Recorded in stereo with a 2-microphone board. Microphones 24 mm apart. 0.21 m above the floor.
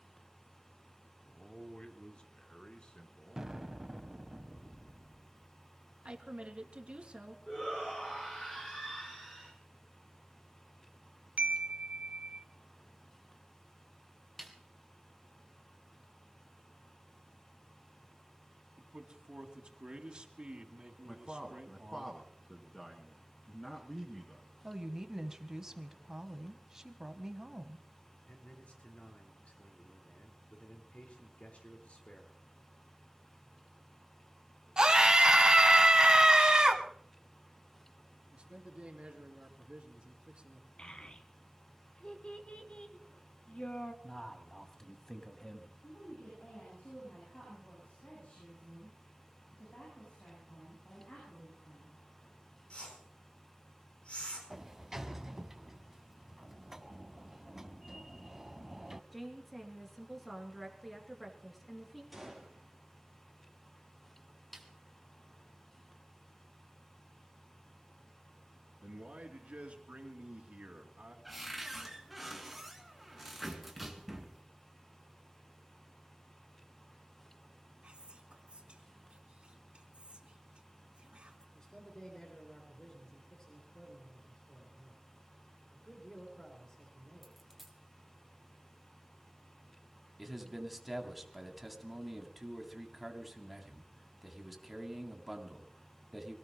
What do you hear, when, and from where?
1.2 s a man speaking: 25° left (ahead or behind), 1.0 m; by 3.5 s 40° left (ahead or behind), 2.5 m
3.4 s an explosion: 20° right (ahead or behind), 1.0 m
6.0 s a woman speaking: 55° right (ahead or behind), 2 m
7.5 s a shout: 30° left (ahead or behind), 2.5 m
11.4 s a chime: 65° right (ahead or behind), 0.9 m
14.4 s a snare drum: 5° left (ahead or behind), 2.5 m
18.8 s a man speaking: 40° right (ahead or behind), 2.0 m
21.1 s a man speaking: 15° left (ahead or behind), 2.0 m
24.6 s a woman speaking: 20° right (ahead or behind), 1.2 m
28.3 s a man speaking: 60° left (ahead or behind), 3.5 m
34.8 s a scream: 30° right (ahead or behind), 1.2 m
38.3 s a man speaking: 50° right (ahead or behind), 2.5 m
40.8 s a child speaking: 45° left (ahead or behind), 1.4 m
44.0 s a man speaking: 20° left (ahead or behind), 1.6 m
45.8 s a woman speaking: 80° left, 10 m
52.7 s a whoosh: 50° left (ahead or behind), 5 m
54.5 s a sliding door: 15° right (ahead or behind), 0.8 m
59.1 s a woman speaking: 5° left (ahead or behind), 3 m
62.1 s a gunshot: 5° right (ahead or behind), 4 m
64.5 s a snare drum: 5° left (ahead or behind), 2 m
68.8 s a man speaking: 65° right (ahead or behind), 3 m
71.2 s a cupboard door: 5° right (ahead or behind), 2 m
77.8 s whispering: 50° right (ahead or behind), 2.5 m
81.5 s a man speaking: 25° left (ahead or behind), 3.5 m
87.2 s a dropped coin: centre (ahead or behind), 2.5 m
90.2 s a man speaking: 5° right (ahead or behind), 1.9 m